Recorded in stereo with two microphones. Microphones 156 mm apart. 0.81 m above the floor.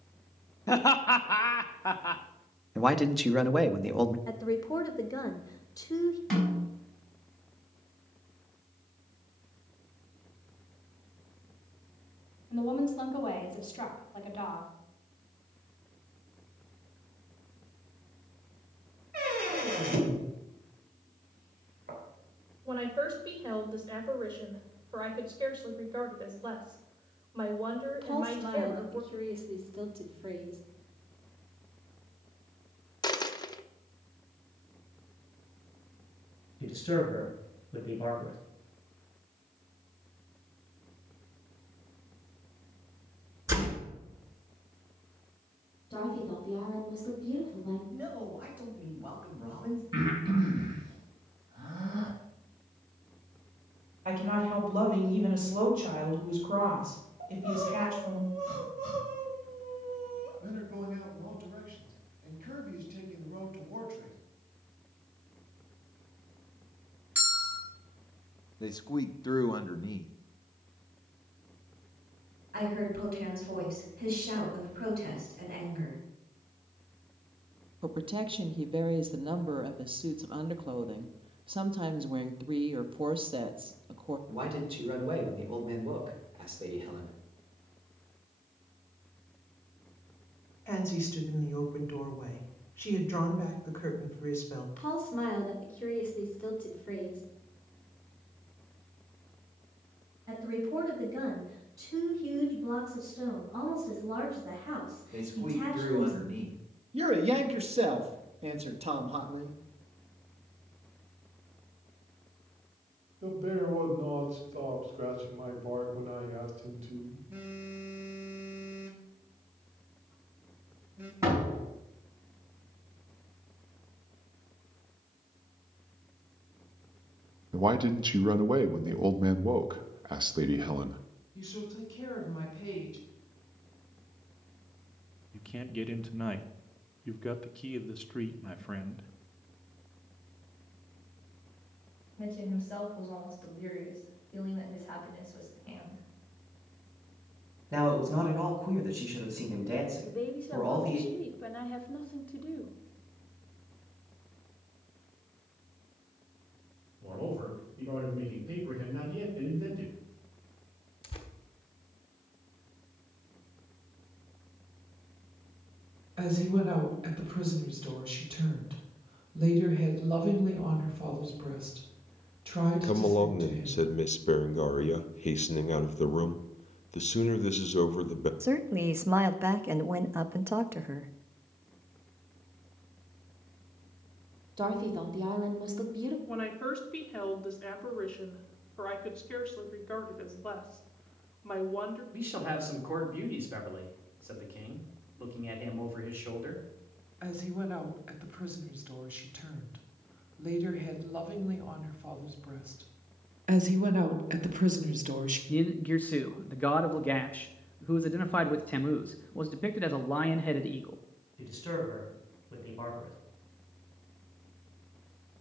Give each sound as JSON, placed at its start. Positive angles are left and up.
{"t": 0.7, "sound": "laughter", "side_deg": 20, "distance_m": 0.8}
{"t": 2.8, "sound": "a man speaking", "side_deg": 0, "distance_m": 0.8}
{"t": 4.3, "sound": "a woman speaking", "side_deg": 25, "distance_m": 0.8}
{"t": 6.3, "sound": "a snare drum", "side_deg": 5, "distance_m": 5.5}
{"t": 12.5, "sound": "a woman speaking", "side_deg": 30, "distance_m": 2.0}
{"t": 19.1, "sound": "a squeak", "side_deg": -80, "distance_m": 2.5}
{"t": 22.6, "sound": "a woman speaking", "side_deg": -30, "distance_m": 3.5}
{"t": 28.0, "sound": "a woman speaking", "side_deg": -35, "distance_m": 2.0}
{"t": 33.0, "sound": "a dropped coin", "side_deg": 25, "distance_m": 0.5}
{"t": 36.6, "sound": "a man speaking", "side_deg": 25, "distance_m": 4.5}
{"t": 43.5, "sound": "a door slam", "side_deg": -20, "distance_m": 6.5}
{"t": 45.9, "sound": "a woman speaking", "side_deg": 25, "distance_m": 4.5}
{"t": 47.9, "sound": "a man speaking", "side_deg": -10, "distance_m": 4.0}
{"t": 49.9, "sound": "breathing", "side_deg": -30, "distance_m": 3.5}
{"t": 54.0, "sound": "a woman speaking", "side_deg": -60, "distance_m": 3.5}
{"t": 57.2, "sound": "crying", "side_deg": -60, "distance_m": 3.5}
{"t": 60.4, "sound": "a man speaking", "side_deg": -80, "distance_m": 4.0}
{"t": 67.2, "sound": "a bell", "side_deg": -10, "distance_m": 6.0}
{"t": 68.6, "sound": "a man speaking", "side_deg": 25, "distance_m": 0.6}
{"t": 72.5, "sound": "a woman speaking", "side_deg": -80, "distance_m": 4.5}
{"t": 77.8, "sound": "a woman speaking", "side_deg": -35, "distance_m": 0.8}
{"t": 84.3, "sound": "a man speaking", "side_deg": -35, "distance_m": 2.5}
{"t": 90.7, "sound": "a woman speaking", "side_deg": 15, "distance_m": 2.5}
{"t": 94.8, "sound": "a woman speaking", "side_deg": 10, "distance_m": 2.5}
{"t": 100.3, "sound": "a woman speaking", "side_deg": -25, "distance_m": 5.0}
{"t": 105.1, "sound": "a man speaking", "side_deg": -50, "distance_m": 3.0}
{"t": 106.9, "sound": "a man speaking", "side_deg": -40, "distance_m": 1.3}
{"t": 113.2, "sound": "a man speaking", "side_deg": -50, "distance_m": 3.0}
{"t": 117.3, "sound": "a phone buzzing", "side_deg": -10, "distance_m": 1.4}
{"t": 121.2, "sound": "a door slam", "side_deg": -20, "distance_m": 5.0}
{"t": 127.5, "sound": "a man speaking", "side_deg": -30, "distance_m": 0.6}
{"t": 131.3, "sound": "a woman speaking", "side_deg": 25, "distance_m": 3.5}
{"t": 135.3, "sound": "a man speaking", "side_deg": 5, "distance_m": 0.7}
{"t": 142.2, "sound": "a woman speaking", "side_deg": 10, "distance_m": 4.0}
{"t": 147.7, "sound": "a man speaking", "side_deg": -20, "distance_m": 2.5}
{"t": 150.0, "sound": "a woman speaking", "side_deg": 10, "distance_m": 1.6}
{"t": 157.0, "sound": "a man speaking", "side_deg": -30, "distance_m": 3.0}
{"t": 161.0, "sound": "tearing paper", "side_deg": 35, "distance_m": 1.1}
{"t": 166.2, "sound": "a woman speaking", "side_deg": -35, "distance_m": 4.5}
{"t": 172.8, "sound": "a man speaking", "side_deg": 50, "distance_m": 0.6}
{"t": 178.4, "sound": "a woman speaking", "side_deg": -15, "distance_m": 0.6}
{"t": 184.6, "sound": "a woman speaking", "side_deg": -25, "distance_m": 1.8}
{"t": 186.3, "sound": "a woman speaking", "side_deg": 5, "distance_m": 1.8}
{"t": 192.1, "sound": "a man speaking", "side_deg": -15, "distance_m": 2.5}
{"t": 197.2, "sound": "a woman speaking", "side_deg": -10, "distance_m": 1.8}
{"t": 203.5, "sound": "a woman speaking", "side_deg": -55, "distance_m": 1.1}
{"t": 205.5, "sound": "a man speaking", "side_deg": 10, "distance_m": 0.6}
{"t": 211.4, "sound": "a man speaking", "side_deg": 25, "distance_m": 3.5}